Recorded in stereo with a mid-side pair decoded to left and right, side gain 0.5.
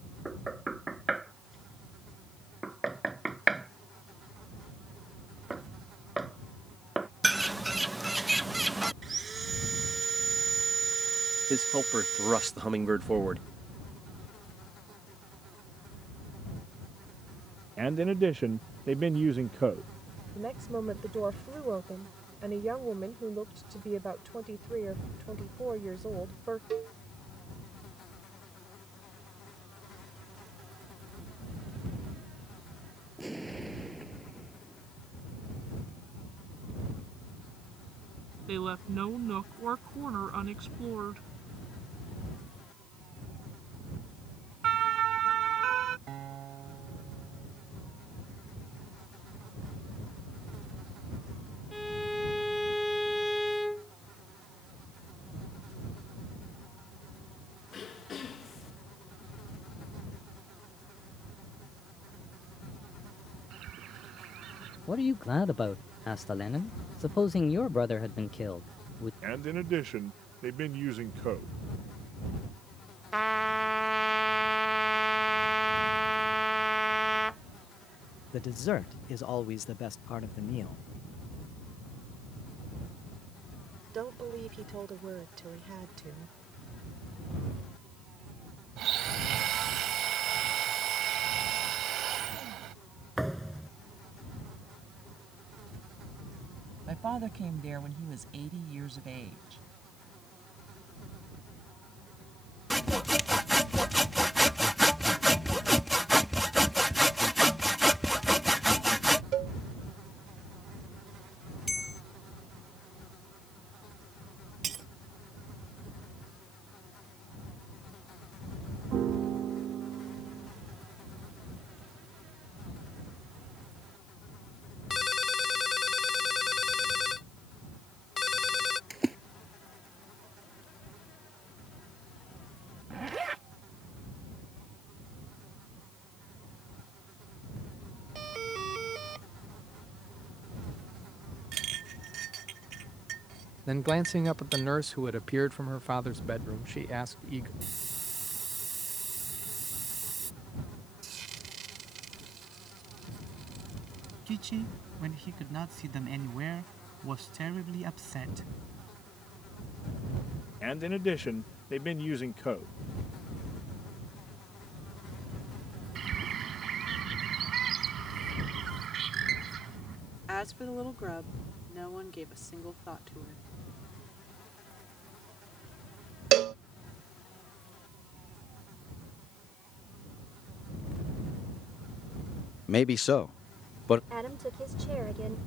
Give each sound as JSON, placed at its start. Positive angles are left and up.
{"t": 0.2, "sound": "knocking", "azimuth_deg": -20}
{"t": 7.2, "sound": "a bird", "azimuth_deg": -10}
{"t": 9.0, "sound": "sawing", "azimuth_deg": -30}
{"t": 11.5, "sound": "a man speaking", "azimuth_deg": -20}
{"t": 17.8, "sound": "a man speaking", "azimuth_deg": -30}
{"t": 20.4, "sound": "a woman speaking", "azimuth_deg": -20}
{"t": 26.7, "sound": "a cowbell", "azimuth_deg": -45}
{"t": 33.2, "sound": "an explosion", "azimuth_deg": -5}
{"t": 38.5, "sound": "a woman speaking", "azimuth_deg": -55}
{"t": 44.6, "sound": "a siren", "azimuth_deg": -60}
{"t": 46.1, "sound": "a guitar", "azimuth_deg": -60}
{"t": 51.7, "sound": "a violin", "azimuth_deg": 5}
{"t": 57.7, "sound": "throat clearing", "azimuth_deg": 45}
{"t": 63.5, "sound": "a bird", "azimuth_deg": -65}
{"t": 64.9, "sound": "a man speaking", "azimuth_deg": 30}
{"t": 69.2, "sound": "a man speaking", "azimuth_deg": -65}
{"t": 73.1, "sound": "a trumpet", "azimuth_deg": -5}
{"t": 78.3, "sound": "a man speaking", "azimuth_deg": 65}
{"t": 83.9, "sound": "a woman speaking", "azimuth_deg": -50}
{"t": 88.8, "sound": "a blender", "azimuth_deg": -65}
{"t": 93.2, "sound": "a thud", "azimuth_deg": -5}
{"t": 96.9, "sound": "a woman speaking", "azimuth_deg": -45}
{"t": 102.7, "sound": "sawing", "azimuth_deg": 0}
{"t": 109.3, "sound": "a cowbell", "azimuth_deg": -65}
{"t": 111.7, "sound": "a bell", "azimuth_deg": 15}
{"t": 114.6, "sound": "breaking glass", "azimuth_deg": -50}
{"t": 118.9, "sound": "a piano", "azimuth_deg": -55}
{"t": 124.9, "sound": "a ringtone", "azimuth_deg": 35}
{"t": 128.9, "sound": "a splash", "azimuth_deg": -10}
{"t": 132.9, "sound": "a zipper", "azimuth_deg": -30}
{"t": 138.2, "sound": "a doorbell", "azimuth_deg": -45}
{"t": 141.5, "sound": "a clink", "azimuth_deg": -70}
{"t": 143.7, "sound": "a man speaking", "azimuth_deg": -15}
{"t": 147.6, "sound": "a hiss", "azimuth_deg": -30}
{"t": 151.0, "sound": "frying", "azimuth_deg": -55}
{"t": 154.3, "sound": "a man speaking", "azimuth_deg": -55}
{"t": 160.6, "sound": "a man speaking", "azimuth_deg": 20}
{"t": 165.9, "sound": "a bird", "azimuth_deg": -50}
{"t": 170.3, "sound": "a woman speaking", "azimuth_deg": 10}
{"t": 176.3, "sound": "a cowbell", "azimuth_deg": -65}
{"t": 182.7, "sound": "a man speaking", "azimuth_deg": 45}
{"t": 184.1, "sound": "a woman speaking", "azimuth_deg": -20}